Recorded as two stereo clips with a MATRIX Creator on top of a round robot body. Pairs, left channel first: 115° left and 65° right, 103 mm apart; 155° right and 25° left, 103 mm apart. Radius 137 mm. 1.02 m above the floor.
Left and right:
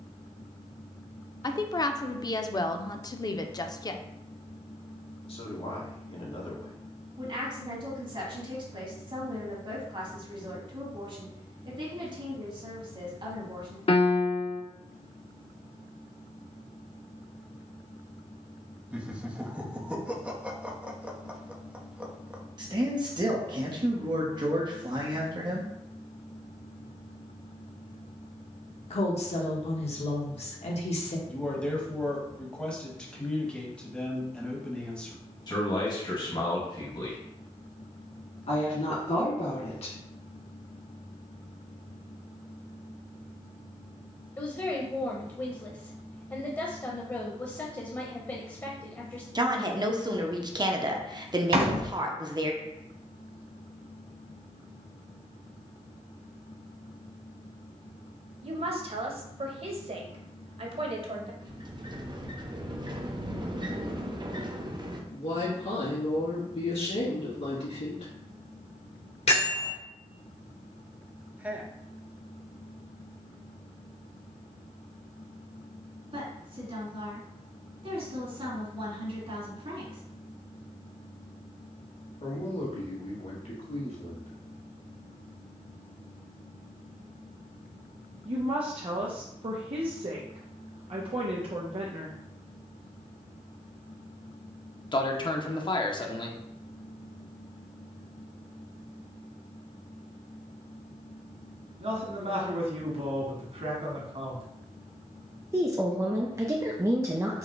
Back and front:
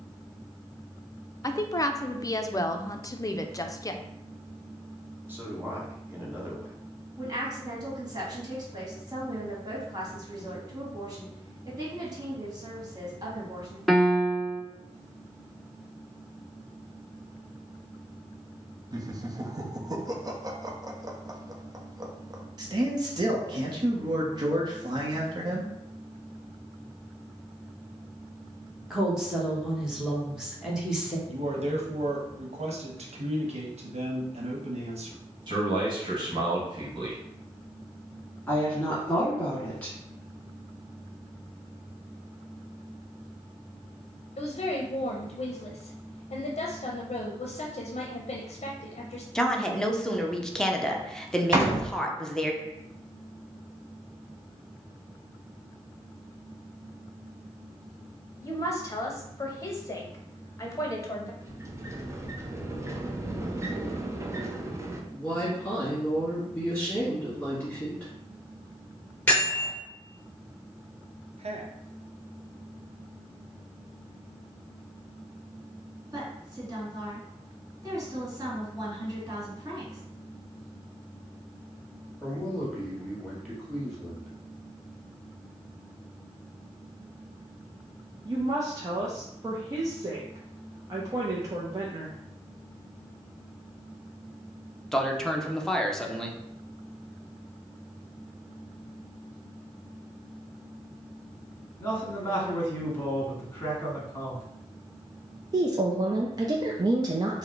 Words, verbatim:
I think perhaps it would be as well not to leave it just yet. So do I, in another way. When accidental conception takes place, some women of both classes resort to abortion if they can obtain the services of an abortion. Stand still, can't you? Roared George, flying after him. Cold settled on his lungs, and he said, "You are therefore requested to communicate to them an open answer." Sir Leicester smiled feebly. I have not thought about it. It was very warm, windless, and the dust on the road was such as might have been expected after... John had no sooner reached Canada than Mary's heart was there. You must tell us for his sake. I pointed toward them. Why pine or be ashamed of my defeat? Pat. But, said Danglars, there is still a sum of one hundred thousand francs. From Willoughby we went to Cleveland. You must tell us for his sake. I pointed toward Ventnor. Daughter turned from the fire suddenly. Nothing the matter with you, Beau, but the crack on the coat. Please, old woman, I did not mean to knock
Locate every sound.
1.4 s a woman speaking: 155° left, 0.6 m
5.3 s a man speaking: 95° left, 1.7 m
7.2 s a woman speaking: 25° right, 1.8 m
13.9 s a piano: 115° left, 1.0 m
18.9 s laughter: 5° left, 0.9 m
22.6 s a man speaking: 25° right, 0.9 m
28.9 s a woman speaking: 110° left, 1.4 m
31.3 s a man speaking: 35° left, 1.1 m
35.5 s a man speaking: 65° left, 1.5 m
38.5 s a woman speaking: 130° left, 2 m
44.4 s a woman speaking: straight behind, 0.6 m
49.4 s a woman speaking: 75° right, 0.8 m
51.5 s a door slam: 40° right, 0.7 m
58.4 s a woman speaking: 95° right, 0.9 m
61.4 s a sliding door: 35° right, 0.7 m
65.1 s a woman speaking: 130° left, 2 m
69.3 s a bell: 130° left, 2 m
71.4 s a man speaking: 5° left, 0.9 m
76.1 s a woman speaking: 35° right, 2 m
82.2 s a man speaking: 115° left, 2 m
88.2 s a woman speaking: 35° right, 0.6 m
94.9 s a man speaking: 120° left, 0.9 m
101.8 s a man speaking: 85° right, 1.6 m
105.5 s a woman speaking: 15° right, 0.7 m